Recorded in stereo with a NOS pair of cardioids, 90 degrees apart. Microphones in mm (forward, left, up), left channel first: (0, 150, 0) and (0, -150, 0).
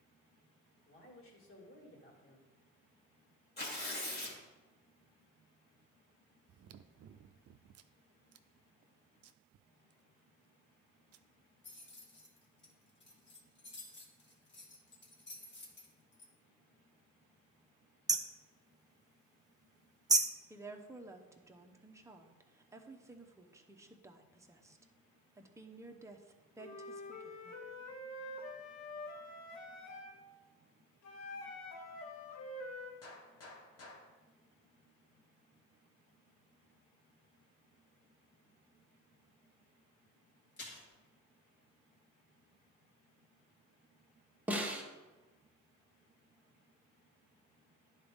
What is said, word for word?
Why was she so worried about him? He therefore left to John Trenchard everything of which he should die possessed, and being near death, begged his forgiveness.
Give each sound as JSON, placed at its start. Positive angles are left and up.
{"t": 0.8, "sound": "a woman speaking", "azimuth_deg": 45, "distance_m": 2.5}
{"t": 3.6, "sound": "tearing paper", "azimuth_deg": 35, "distance_m": 2.0}
{"t": 6.5, "sound": "chewing", "azimuth_deg": -55, "distance_m": 0.5}
{"t": 11.6, "sound": "keys jangling", "azimuth_deg": 40, "distance_m": 1.8}
{"t": 18.1, "sound": "hammering", "azimuth_deg": -15, "distance_m": 0.6}
{"t": 20.5, "sound": "a woman speaking", "azimuth_deg": -10, "distance_m": 0.8}
{"t": 26.6, "sound": "a flute", "azimuth_deg": 65, "distance_m": 1.0}
{"t": 33.0, "sound": "a gunshot", "azimuth_deg": 55, "distance_m": 1.3}
{"t": 40.6, "sound": "a splash", "azimuth_deg": 50, "distance_m": 2.0}
{"t": 44.5, "sound": "a snare drum", "azimuth_deg": -5, "distance_m": 1.2}